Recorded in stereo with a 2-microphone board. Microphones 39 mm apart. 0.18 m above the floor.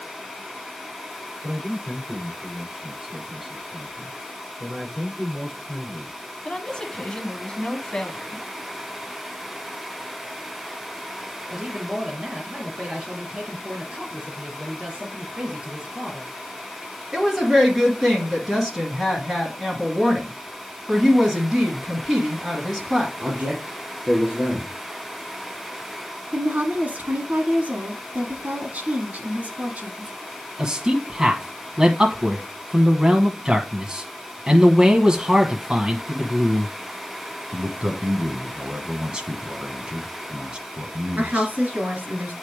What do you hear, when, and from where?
1.4 s a man speaking: 10° right (ahead or behind), 6 m
6.5 s a woman speaking: 25° left (ahead or behind), 1.0 m
11.5 s a man speaking: 30° right (ahead or behind), 4.5 m
17.1 s a woman speaking: 5° right (ahead or behind), 1.5 m
23.2 s a man speaking: 20° right (ahead or behind), 2.5 m
26.3 s a woman speaking: 40° right (ahead or behind), 1.4 m
30.6 s a man speaking: 20° right (ahead or behind), 1.0 m
37.5 s a man speaking: 25° right (ahead or behind), 1.1 m
41.2 s a woman speaking: 40° right (ahead or behind), 2.5 m